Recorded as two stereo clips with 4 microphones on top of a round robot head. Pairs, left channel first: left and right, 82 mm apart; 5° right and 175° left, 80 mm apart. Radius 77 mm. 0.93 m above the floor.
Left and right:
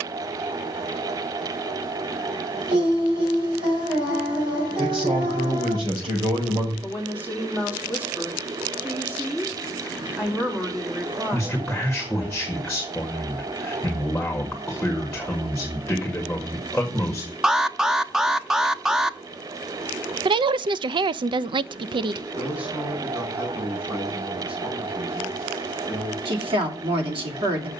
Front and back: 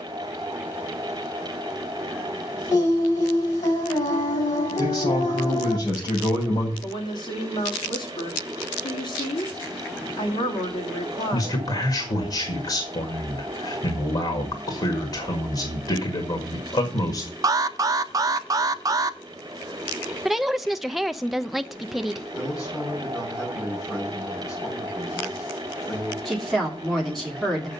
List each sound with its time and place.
2.7 s singing: 60° right, 5.5 m
4.8 s a man speaking: 65° right, 5.5 m
6.8 s a woman speaking: 15° right, 2.5 m
11.3 s a man speaking: 10° left, 1.9 m
17.4 s an alarm: 170° right, 0.7 m
20.2 s a woman speaking: 100° right, 0.5 m
22.3 s a man speaking: 65° right, 6.5 m
26.2 s a woman speaking: 95° right, 3 m